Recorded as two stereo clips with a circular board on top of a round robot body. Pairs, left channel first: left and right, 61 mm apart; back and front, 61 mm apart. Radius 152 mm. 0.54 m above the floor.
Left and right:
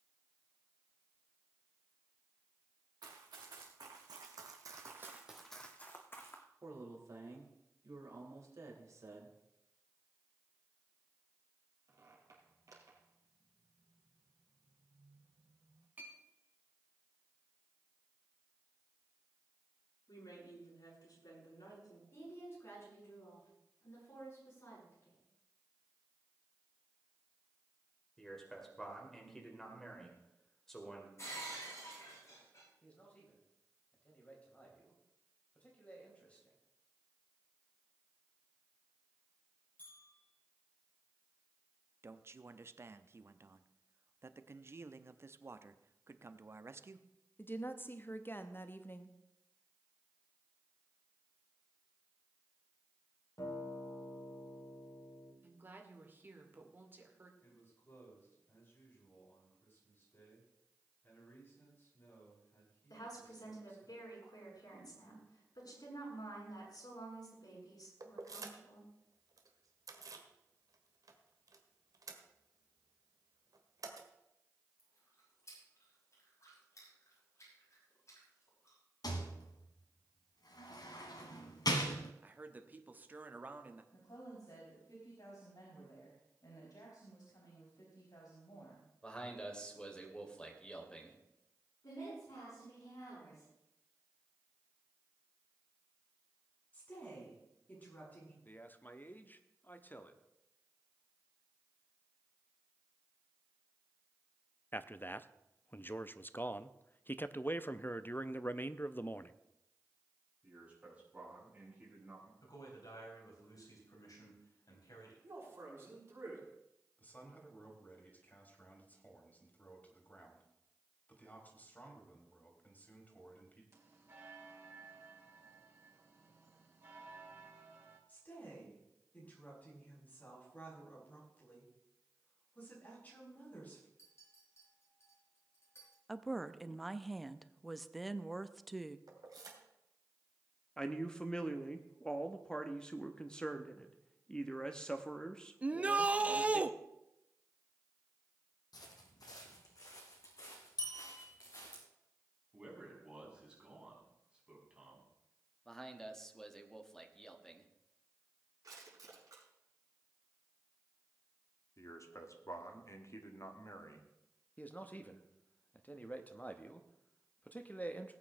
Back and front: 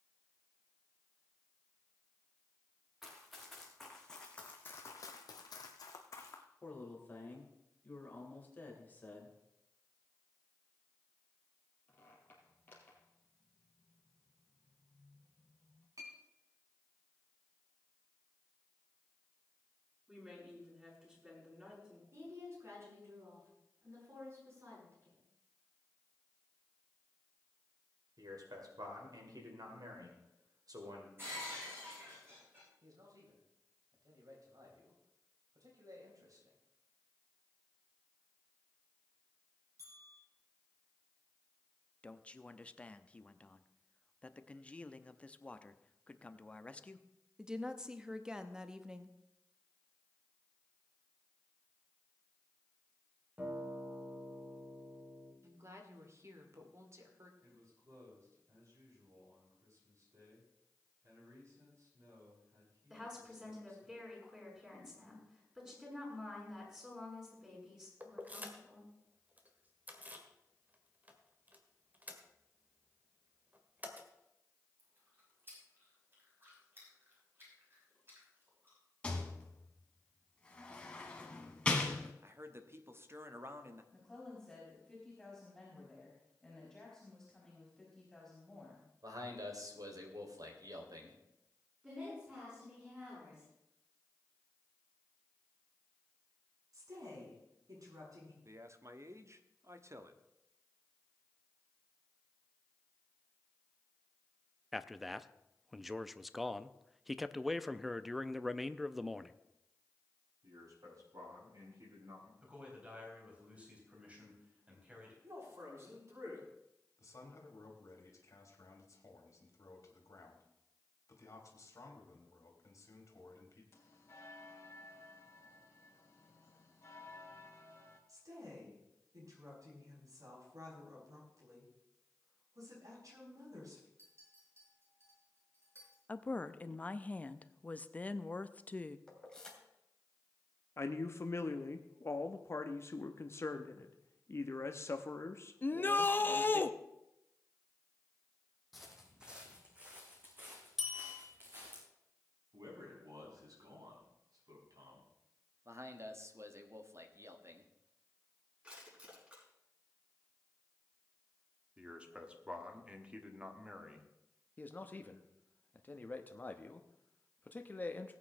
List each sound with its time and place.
3.0 s running footsteps: 85° right, 3.5 m; by 6.4 s 140° left, 2.5 m
6.6 s a man speaking: 120° right, 3.5 m
11.9 s a squeak: 120° right, 3.5 m
16.0 s a clink: 30° right, 4 m
20.1 s a woman speaking: 75° left, 7 m
22.1 s a woman speaking: 45° left, 7.5 m
28.2 s a man speaking: 5° left, 2.5 m
31.2 s breaking glass: 50° left, 8 m
32.8 s a man speaking: 20° left, 4 m
39.8 s a bell: 30° left, 5.5 m
42.0 s a man speaking: 115° right, 1.0 m
47.4 s a woman speaking: 70° left, 1.0 m
53.4 s a guitar: 65° left, 3 m
55.4 s a woman speaking: 35° right, 2.5 m
57.4 s a man speaking: 35° left, 7 m
62.9 s a woman speaking: 80° left, 6 m
68.0 s keys jangling: 65° right, 1.6 m
74.8 s chewing: 55° left, 6 m
79.0 s a rattle: 105° left, 0.8 m
82.2 s a man speaking: 35° right, 1.4 m
83.9 s a woman speaking: 95° left, 4.5 m
89.0 s a man speaking: 15° left, 2.5 m
91.8 s a woman speaking: 70° left, 8 m
96.7 s a woman speaking: 25° left, 7 m
98.5 s a man speaking: 35° left, 1.1 m
104.7 s a man speaking: 85° left, 0.7 m
110.4 s a man speaking: 25° right, 5 m
112.4 s a man speaking: 70° left, 3.5 m
115.2 s a man speaking: 45° right, 6 m
117.0 s a man speaking: 150° left, 2.5 m
123.7 s a bell: 135° right, 4 m
128.1 s a woman speaking: 25° left, 6 m
134.0 s a clink: 45° left, 5 m
136.1 s a woman speaking: 175° left, 0.8 m
139.1 s keys jangling: 100° right, 3 m
140.8 s a man speaking: 160° left, 1.0 m
145.6 s a shout: 145° right, 0.8 m
148.7 s footsteps: 90° left, 1.3 m; by 151.8 s 50° left, 3.5 m
150.8 s a bell: 85° left, 4.5 m
152.5 s a man speaking: 15° right, 5 m
155.7 s a man speaking: 10° left, 1.6 m
158.6 s crushing: 70° right, 6 m
161.8 s a man speaking: 70° left, 1.7 m
164.6 s a man speaking: 135° left, 1.1 m